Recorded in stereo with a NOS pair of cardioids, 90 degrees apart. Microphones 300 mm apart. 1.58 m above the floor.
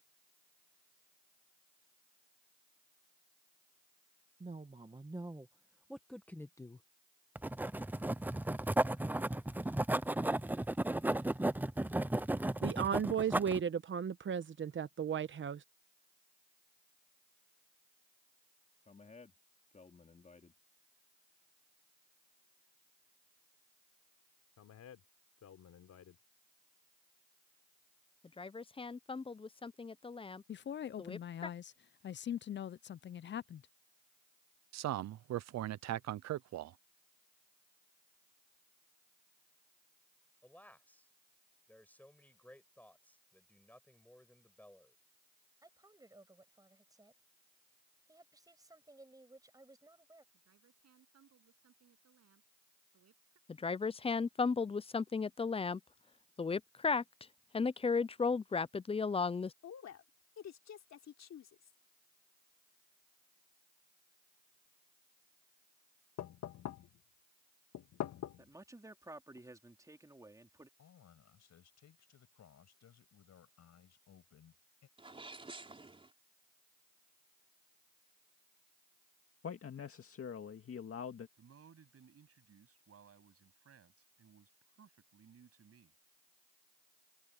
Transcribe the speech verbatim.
No, Mama, no. What good can it do? The envoys waited upon the president at the White House. Come ahead, Feldman invited. Come ahead, Feldman invited. The driver's hand fumbled with something at the lamp. Before I opened my eyes, I seemed to know that something had happened. Some were for an attack on Kirkwall. Alas, there are so many great thoughts that do nothing more than the bellows. I pondered over what Father had said. He had perceived something in me which I was not aware of. The driver's hand fumbled with something at the lamp. The whip, the driver's hand fumbled with something at the lamp. The whip cracked, and the carriage rolled rapidly along the... Oh, well, it is just as he chooses. That much of their property has been taken away and put... All on us as takes to the cross does it with our eyes open. Quite unnecessarily, he allowed that... The mode had been introduced while I was in France and was perfectly new to me.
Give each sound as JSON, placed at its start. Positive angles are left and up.
{"t": 4.4, "sound": "a woman speaking", "azimuth_deg": -20}
{"t": 7.3, "sound": "writing", "azimuth_deg": -5}
{"t": 12.6, "sound": "a woman speaking", "azimuth_deg": -40}
{"t": 18.9, "sound": "a man speaking", "azimuth_deg": 25}
{"t": 24.6, "sound": "a man speaking", "azimuth_deg": 65}
{"t": 28.2, "sound": "a woman speaking", "azimuth_deg": 20}
{"t": 30.5, "sound": "a woman speaking", "azimuth_deg": 40}
{"t": 34.7, "sound": "a man speaking", "azimuth_deg": -65}
{"t": 40.4, "sound": "a man speaking", "azimuth_deg": 5}
{"t": 45.6, "sound": "a woman speaking", "azimuth_deg": -10}
{"t": 50.3, "sound": "a woman speaking", "azimuth_deg": -55}
{"t": 53.5, "sound": "a woman speaking", "azimuth_deg": 20}
{"t": 59.6, "sound": "a woman speaking", "azimuth_deg": 60}
{"t": 66.2, "sound": "knocking", "azimuth_deg": 65}
{"t": 68.4, "sound": "a man speaking", "azimuth_deg": -10}
{"t": 70.8, "sound": "a man speaking", "azimuth_deg": 60}
{"t": 75.0, "sound": "a sneeze", "azimuth_deg": -20}
{"t": 79.4, "sound": "a man speaking", "azimuth_deg": 50}
{"t": 81.4, "sound": "a man speaking", "azimuth_deg": -50}